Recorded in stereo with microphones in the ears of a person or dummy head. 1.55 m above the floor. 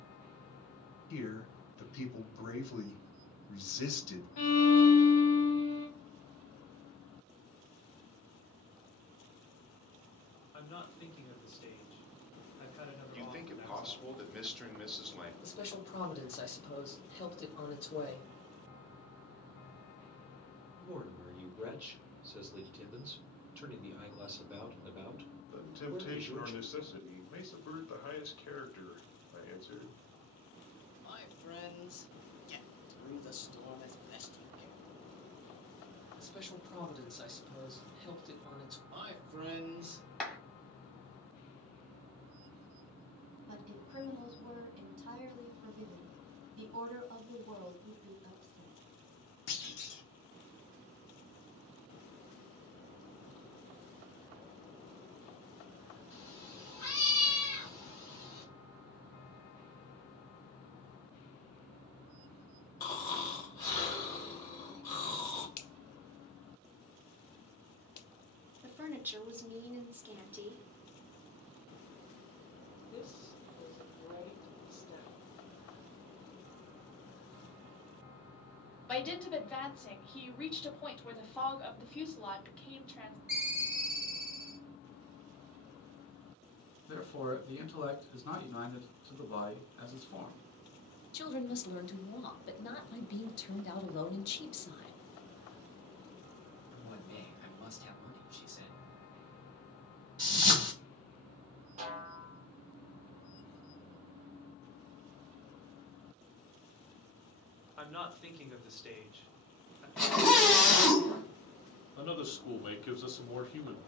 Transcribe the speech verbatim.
Here, the people bravely resisted. I'm not thinking of the stage. I've had another. You think it possible that Mister and Missus might... A special providence, I suppose, helped it on its way. Mortimer, you wretch, says Lady Timmins, turning the eyeglass about and about. Then temptation or necessity may subvert the highest character, I answered. My friends, get through the storm as best you can. A special providence, I suppose, helped it on its... My friends... But if criminals were entirely forbidden, the order of the world would be upset. The furniture was mean and scanty. This was a great step. By dint of advancing, he reached a point where the fog of the fusillade became trans... Therefore, the intellect is not united to the body as its form. Children must learn to walk, but not by being turned out alone in Cheapside. Come what may, I must have money, she said. I'm not thinking of the stage. Another schoolmate gives us a more human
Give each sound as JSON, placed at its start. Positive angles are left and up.
{"t": 1.1, "sound": "a man speaking", "side_deg": 65, "distance_m": 0.7}
{"t": 4.4, "sound": "a violin", "side_deg": 40, "distance_m": 0.7}
{"t": 10.5, "sound": "a man speaking", "side_deg": 30, "distance_m": 1.0}
{"t": 13.1, "sound": "a man speaking", "side_deg": 0, "distance_m": 0.8}
{"t": 15.4, "sound": "a man speaking", "side_deg": 20, "distance_m": 0.7}
{"t": 20.8, "sound": "a man speaking", "side_deg": -5, "distance_m": 1.0}
{"t": 25.5, "sound": "a man speaking", "side_deg": 70, "distance_m": 1.1}
{"t": 31.0, "sound": "a man speaking", "side_deg": 70, "distance_m": 0.7}
{"t": 36.2, "sound": "a man speaking", "side_deg": 5, "distance_m": 1.0}
{"t": 38.9, "sound": "a man speaking", "side_deg": -25, "distance_m": 0.6}
{"t": 40.2, "sound": "a clap", "side_deg": 0, "distance_m": 1.1}
{"t": 43.5, "sound": "a woman speaking", "side_deg": -80, "distance_m": 1.2}
{"t": 49.5, "sound": "a clunk", "side_deg": 60, "distance_m": 0.6}
{"t": 56.1, "sound": "a cat meowing", "side_deg": 15, "distance_m": 1.4}
{"t": 62.8, "sound": "snoring", "side_deg": 25, "distance_m": 0.8}
{"t": 65.6, "sound": "a finger snap", "side_deg": 50, "distance_m": 0.5}
{"t": 68.6, "sound": "a woman speaking", "side_deg": -10, "distance_m": 0.7}
{"t": 72.9, "sound": "a woman speaking", "side_deg": 20, "distance_m": 0.7}
{"t": 78.9, "sound": "a woman speaking", "side_deg": 10, "distance_m": 0.8}
{"t": 83.3, "sound": "a ringtone", "side_deg": -10, "distance_m": 1.0}
{"t": 86.9, "sound": "a man speaking", "side_deg": 80, "distance_m": 1.2}
{"t": 91.1, "sound": "a woman speaking", "side_deg": 60, "distance_m": 0.8}
{"t": 96.7, "sound": "a man speaking", "side_deg": 55, "distance_m": 1.0}
{"t": 100.2, "sound": "a whoosh", "side_deg": -20, "distance_m": 0.9}
{"t": 101.8, "sound": "a snare drum", "side_deg": -35, "distance_m": 0.5}
{"t": 107.8, "sound": "a man speaking", "side_deg": 0, "distance_m": 0.9}
{"t": 110.0, "sound": "a scream", "side_deg": 5, "distance_m": 1.3}
{"t": 112.0, "sound": "a man speaking", "side_deg": 75, "distance_m": 1.0}